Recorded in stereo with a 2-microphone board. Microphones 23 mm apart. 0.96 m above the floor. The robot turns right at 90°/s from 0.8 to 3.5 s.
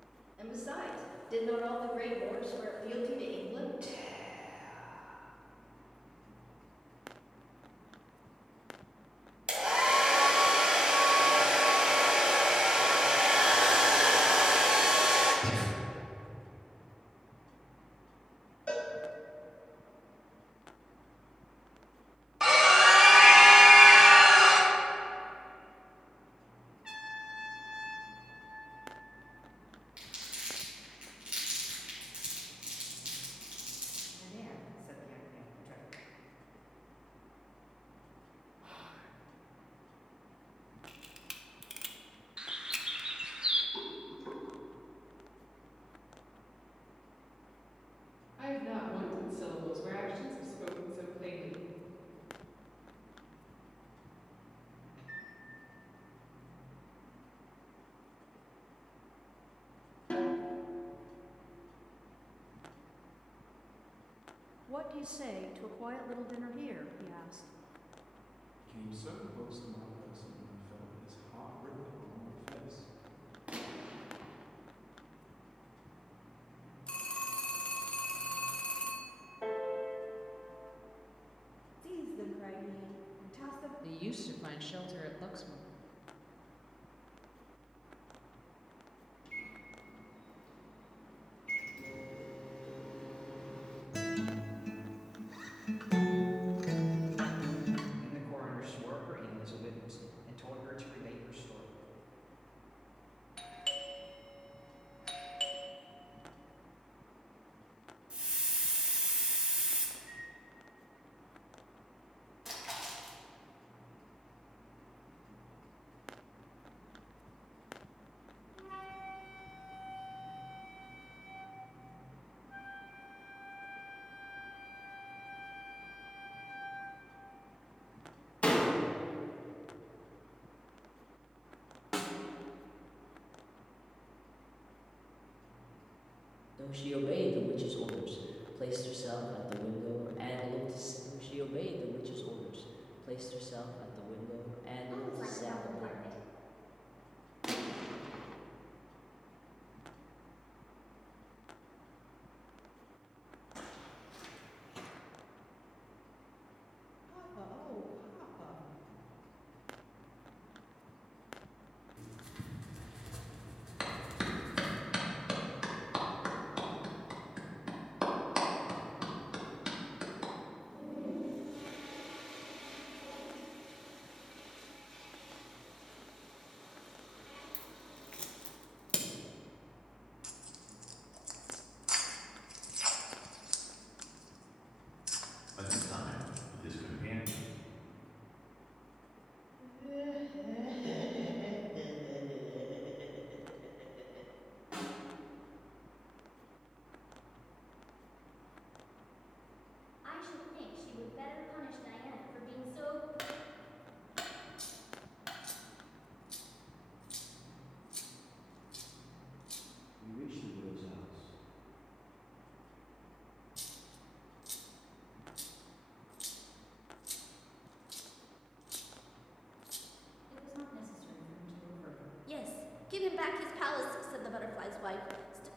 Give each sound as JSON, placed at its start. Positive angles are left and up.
{"t": 0.4, "sound": "a woman speaking", "azimuth_deg": -55, "distance_m": 2.0}
{"t": 3.8, "sound": "whispering", "side_deg": -70, "distance_m": 1.1}
{"t": 9.5, "sound": "a hair dryer", "side_deg": -50, "distance_m": 1.3}
{"t": 15.4, "sound": "breathing", "side_deg": 25, "distance_m": 0.9}
{"t": 18.7, "sound": "a cowbell", "side_deg": 80, "distance_m": 1.2}
{"t": 22.4, "sound": "a scream", "side_deg": -20, "distance_m": 1.5}
{"t": 26.8, "sound": "a trumpet", "side_deg": -45, "distance_m": 1.2}
{"t": 30.0, "sound": "crumpling", "side_deg": -65, "distance_m": 2.5}
{"t": 34.1, "sound": "a man speaking", "side_deg": 55, "distance_m": 1.4}
{"t": 35.9, "sound": "a finger snap", "side_deg": 5, "distance_m": 1.0}
{"t": 38.6, "sound": "whispering", "side_deg": -45, "distance_m": 0.5}
{"t": 40.9, "sound": "a camera shutter", "side_deg": -15, "distance_m": 0.5}
{"t": 42.4, "sound": "a bird", "side_deg": -50, "distance_m": 0.5}
{"t": 43.7, "sound": "a rattle", "side_deg": -5, "distance_m": 1.8}
{"t": 48.4, "sound": "a woman speaking", "side_deg": -30, "distance_m": 3.0}
{"t": 55.0, "sound": "a microwave", "side_deg": -55, "distance_m": 2.0}
{"t": 60.1, "sound": "a snare drum", "side_deg": 80, "distance_m": 1.3}
{"t": 64.7, "sound": "a woman speaking", "side_deg": -55, "distance_m": 0.6}
{"t": 68.6, "sound": "a man speaking", "side_deg": -55, "distance_m": 1.6}
{"t": 73.5, "sound": "a gunshot", "side_deg": -75, "distance_m": 0.7}
{"t": 76.9, "sound": "a phone ringing", "side_deg": 50, "distance_m": 0.8}
{"t": 79.4, "sound": "a piano", "side_deg": 10, "distance_m": 1.3}
{"t": 81.8, "sound": "a woman speaking", "side_deg": 50, "distance_m": 0.7}
{"t": 83.8, "sound": "a woman speaking", "side_deg": 15, "distance_m": 0.7}
{"t": 89.2, "sound": "a microwave", "side_deg": 50, "distance_m": 1.0}
{"t": 93.9, "sound": "a guitar", "side_deg": -10, "distance_m": 0.6}
{"t": 98.0, "sound": "a man speaking", "side_deg": -30, "distance_m": 1.5}
{"t": 103.4, "sound": "a doorbell", "side_deg": 25, "distance_m": 0.6}
{"t": 108.1, "sound": "a hiss", "side_deg": -55, "distance_m": 1.0}
{"t": 110.0, "sound": "a microwave", "side_deg": -55, "distance_m": 2.5}
{"t": 112.5, "sound": "a splash", "side_deg": -15, "distance_m": 1.4}
{"t": 118.5, "sound": "a flute", "side_deg": 5, "distance_m": 0.8}
{"t": 122.5, "sound": "a flute", "side_deg": -15, "distance_m": 1.2}
{"t": 128.4, "sound": "a door slam", "side_deg": 70, "distance_m": 0.9}
{"t": 131.9, "sound": "a snare drum", "side_deg": 5, "distance_m": 0.8}
{"t": 136.6, "sound": "a man speaking", "side_deg": -20, "distance_m": 1.2}
{"t": 141.1, "sound": "a man speaking", "side_deg": 35, "distance_m": 0.9}
{"t": 144.9, "sound": "a woman speaking", "side_deg": 35, "distance_m": 1.4}
{"t": 147.4, "sound": "a gunshot", "side_deg": -15, "distance_m": 0.6}
{"t": 153.6, "sound": "footsteps", "side_deg": 25, "distance_m": 2.0}
{"t": 157.1, "sound": "a woman speaking", "side_deg": 45, "distance_m": 1.1}
{"t": 162.0, "sound": "writing", "side_deg": -25, "distance_m": 1.0}
{"t": 163.8, "sound": "a clap", "side_deg": -30, "distance_m": 1.1}
{"t": 170.6, "sound": "a toilet flushing", "side_deg": 15, "distance_m": 1.9}
{"t": 177.5, "sound": "scissors", "side_deg": 60, "distance_m": 0.7}
{"t": 180.2, "sound": "tearing paper", "side_deg": -30, "distance_m": 0.5}
{"t": 185.6, "sound": "a man speaking", "side_deg": -30, "distance_m": 2.5}
{"t": 187.3, "sound": "a clunk", "side_deg": -50, "distance_m": 1.3}
{"t": 189.6, "sound": "laughter", "side_deg": -70, "distance_m": 2.0}
{"t": 194.7, "sound": "a snare drum", "side_deg": -65, "distance_m": 2.5}
{"t": 200.0, "sound": "a woman speaking", "side_deg": 45, "distance_m": 1.6}
{"t": 203.2, "sound": "a clunk", "side_deg": -20, "distance_m": 1.0}
{"t": 204.6, "sound": "a dropped coin", "side_deg": 35, "distance_m": 0.8}
{"t": 210.0, "sound": "a man speaking", "side_deg": -60, "distance_m": 1.0}
{"t": 213.6, "sound": "a dropped coin", "side_deg": -5, "distance_m": 0.7}
{"t": 220.3, "sound": "a woman speaking", "side_deg": -60, "distance_m": 2.5}
{"t": 222.3, "sound": "a woman speaking", "side_deg": 15, "distance_m": 0.7}